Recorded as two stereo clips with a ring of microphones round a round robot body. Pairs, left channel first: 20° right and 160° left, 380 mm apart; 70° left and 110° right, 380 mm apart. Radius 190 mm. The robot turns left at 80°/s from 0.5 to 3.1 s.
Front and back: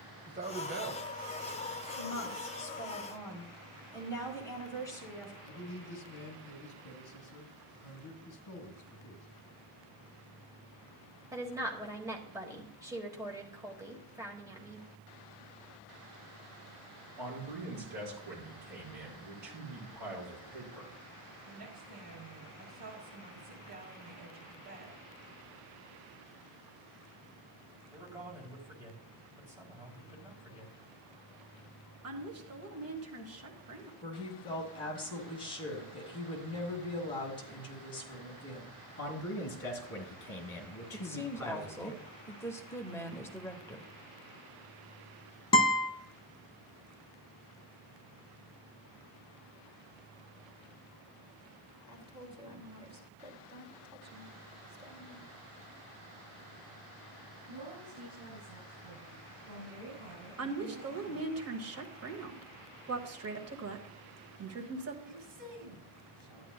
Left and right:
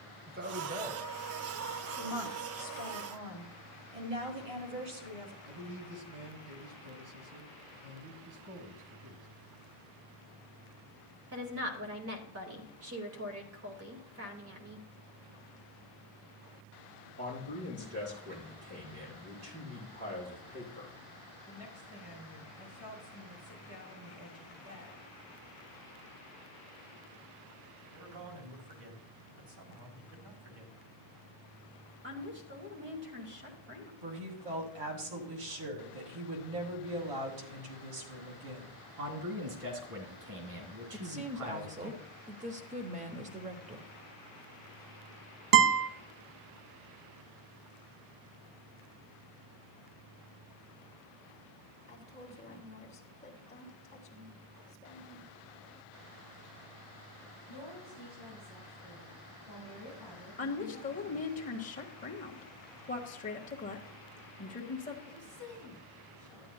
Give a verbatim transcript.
without a doubt. Months struggled on, and now the anniversary of... I believe this man and his predecessor hundred pistoles for his. That is not what I meant, Buddy, she retorted coldly, frowning at me. On Brian's desk when he came in were two neat piles of paper. The next thing I knew, I saw someone sit down on the edge of the bed. They were gone and would forget, and somehow he could not forget. On which the little man turned sharp brown. For he felt absolutely sure that he would never be allowed to enter this room again. On Brian's desk when he came in were two neat piles of paper. That this good man is the rector. I've told you I'm not as but don't touch me. Spare me. No one seems to on which the little man turned sharp round, walked straight up to Gluck, and drew himself. Sing.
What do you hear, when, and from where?
0.3 s a man speaking: 150° right, 1.1 m; by 1.9 s 100° left, 1.1 m
2.0 s a woman speaking: 15° right, 3 m; by 5.3 s 105° right, 3 m
5.5 s a man speaking: 75° right, 2.5 m
11.3 s a woman speaking: 125° right, 1.5 m
17.2 s a man speaking: 165° right, 4.5 m
21.5 s a woman speaking: 170° right, 4.5 m
27.9 s a man speaking: 120° right, 2.5 m
32.0 s a woman speaking: 165° right, 1.7 m
34.0 s a woman speaking: 100° right, 2 m
39.0 s a man speaking: 75° right, 3 m
40.9 s a woman speaking: 95° right, 0.8 m
45.5 s a guitar: 100° right, 0.9 m
51.9 s a woman speaking: 105° left, 1.5 m
57.5 s a woman speaking: 140° right, 6 m
60.4 s a woman speaking: 130° left, 1.4 m
65.1 s a man speaking: 165° left, 4.5 m